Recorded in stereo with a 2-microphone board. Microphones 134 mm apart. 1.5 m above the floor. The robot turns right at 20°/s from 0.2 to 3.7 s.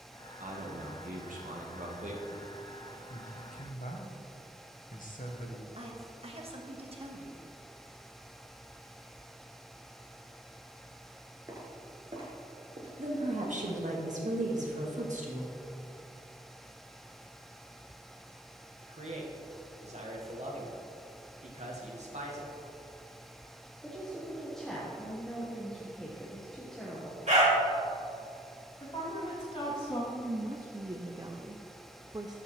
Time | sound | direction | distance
0.4 | a man speaking | 110° right | 1.3 m
3.1 | a man speaking | 75° left (ahead or behind) | 1.2 m
5.8 | a woman speaking | 45° right (ahead or behind) | 1.3 m
11.5 | footsteps | 25° right (ahead or behind) | 1.6 m
13.0 | a woman speaking | 65° right (ahead or behind) | 1.5 m
18.8 | a man speaking | 60° right (ahead or behind) | 1.5 m
23.8 | a woman speaking | 5° left (ahead or behind) | 1.2 m
27.3 | a dog barking | 60° right (ahead or behind) | 2.5 m
28.8 | a woman speaking | 40° left (ahead or behind) | 2.5 m
30.1 | a woman speaking | 30° right (ahead or behind) | 0.5 m